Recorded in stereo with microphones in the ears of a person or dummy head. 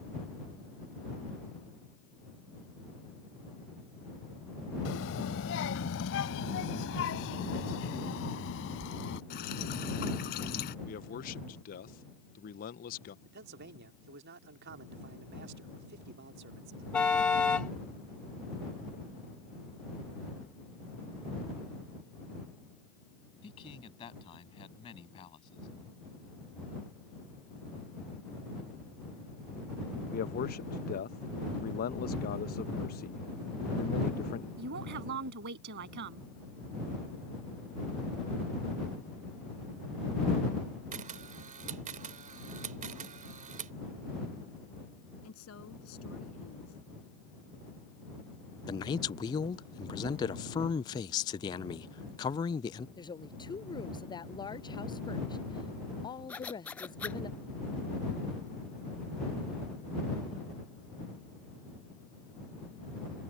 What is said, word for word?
We have worshipped death, the relentless God. In Pennsylvania, it was not uncommon to find a master with fifty bondservants. A king at that time had many palaces. We have worshipped death, the relentless goddess of mercy, in many different... You won't have long to wait till I come. And so, the story ends. The knights wheeled and presented a firm face to the enemy, covering the... En There's only two rooms of that large house furnished. All the rest is given up.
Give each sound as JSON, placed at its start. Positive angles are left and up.
{"t": 4.8, "sound": "a child speaking", "side_deg": 80}
{"t": 9.3, "sound": "dripping", "side_deg": 60}
{"t": 10.8, "sound": "a man speaking", "side_deg": 55}
{"t": 13.2, "sound": "a man speaking", "side_deg": -60}
{"t": 16.9, "sound": "a car horn", "side_deg": 10}
{"t": 23.4, "sound": "a man speaking", "side_deg": 35}
{"t": 30.1, "sound": "a man speaking", "side_deg": 45}
{"t": 34.6, "sound": "a woman speaking", "side_deg": -65}
{"t": 40.9, "sound": "a camera shutter", "side_deg": -45}
{"t": 45.2, "sound": "a woman speaking", "side_deg": 90}
{"t": 48.7, "sound": "a man speaking", "side_deg": 30}
{"t": 53.0, "sound": "a woman speaking", "side_deg": 20}
{"t": 56.3, "sound": "a zipper", "side_deg": 15}